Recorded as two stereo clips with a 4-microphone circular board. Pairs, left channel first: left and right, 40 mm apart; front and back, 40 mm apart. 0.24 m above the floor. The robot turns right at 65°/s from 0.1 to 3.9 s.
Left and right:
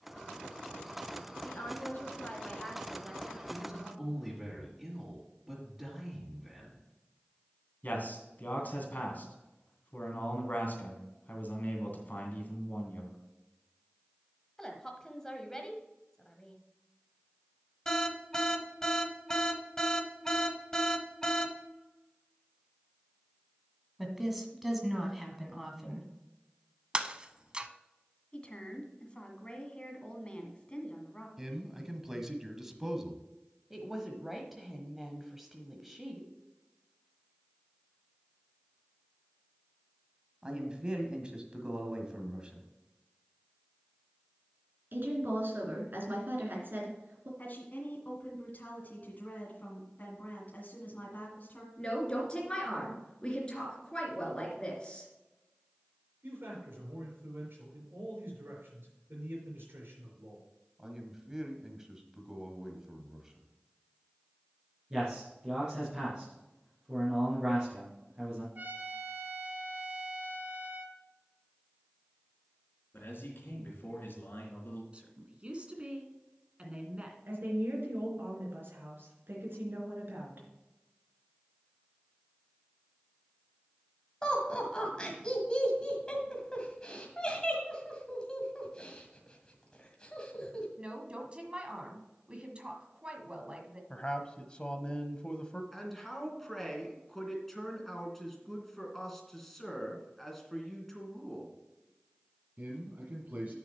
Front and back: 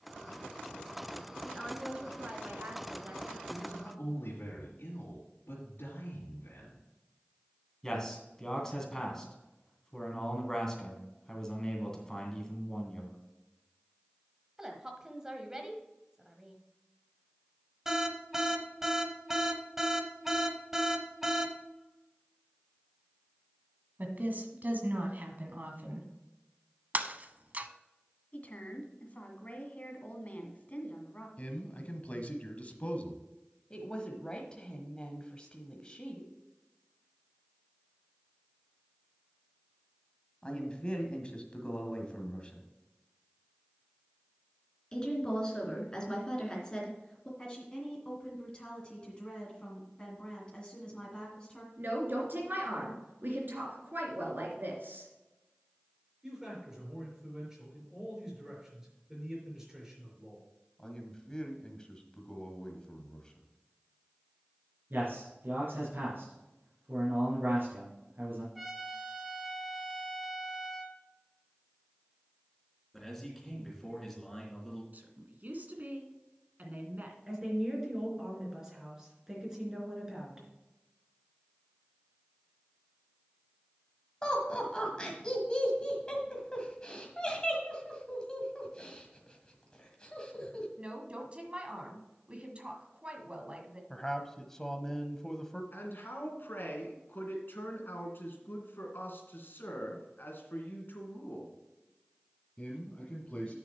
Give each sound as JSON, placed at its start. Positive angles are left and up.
{"t": 1.4, "sound": "a woman speaking", "azimuth_deg": 80, "distance_m": 2.5}
{"t": 3.5, "sound": "a man speaking", "azimuth_deg": -40, "distance_m": 3.5}
{"t": 7.8, "sound": "a man speaking", "azimuth_deg": 70, "distance_m": 2.5}
{"t": 14.6, "sound": "a woman speaking", "azimuth_deg": 135, "distance_m": 1.0}
{"t": 17.9, "sound": "an alarm", "azimuth_deg": 125, "distance_m": 1.1}
{"t": 24.0, "sound": "a woman speaking", "azimuth_deg": -175, "distance_m": 1.8}
{"t": 26.9, "sound": "breaking glass", "azimuth_deg": -150, "distance_m": 0.6}
{"t": 28.3, "sound": "a woman speaking", "azimuth_deg": 35, "distance_m": 1.8}
{"t": 31.4, "sound": "a man speaking", "azimuth_deg": -15, "distance_m": 1.3}
{"t": 33.7, "sound": "a woman speaking", "azimuth_deg": -15, "distance_m": 1.1}
{"t": 40.4, "sound": "a man speaking", "azimuth_deg": -40, "distance_m": 1.8}
{"t": 44.9, "sound": "a woman speaking", "azimuth_deg": -70, "distance_m": 3.0}
{"t": 47.4, "sound": "a woman speaking", "azimuth_deg": 60, "distance_m": 2.0}
{"t": 51.8, "sound": "a woman speaking", "azimuth_deg": 155, "distance_m": 3.0}
{"t": 56.2, "sound": "a man speaking", "azimuth_deg": -105, "distance_m": 5.0}
{"t": 60.8, "sound": "a man speaking", "azimuth_deg": -35, "distance_m": 1.6}
{"t": 64.9, "sound": "a man speaking", "azimuth_deg": -155, "distance_m": 4.0}
{"t": 68.5, "sound": "a trumpet", "azimuth_deg": -100, "distance_m": 1.5}
{"t": 72.9, "sound": "a man speaking", "azimuth_deg": 85, "distance_m": 3.0}
{"t": 74.9, "sound": "a woman speaking", "azimuth_deg": -145, "distance_m": 1.9}
{"t": 77.3, "sound": "a woman speaking", "azimuth_deg": -110, "distance_m": 3.5}
{"t": 84.2, "sound": "laughter", "azimuth_deg": 45, "distance_m": 1.8}
{"t": 90.8, "sound": "a woman speaking", "azimuth_deg": -140, "distance_m": 1.7}
{"t": 93.9, "sound": "a man speaking", "azimuth_deg": 65, "distance_m": 1.0}
{"t": 95.7, "sound": "a man speaking", "azimuth_deg": 5, "distance_m": 2.5}
{"t": 102.6, "sound": "a man speaking", "azimuth_deg": -60, "distance_m": 1.8}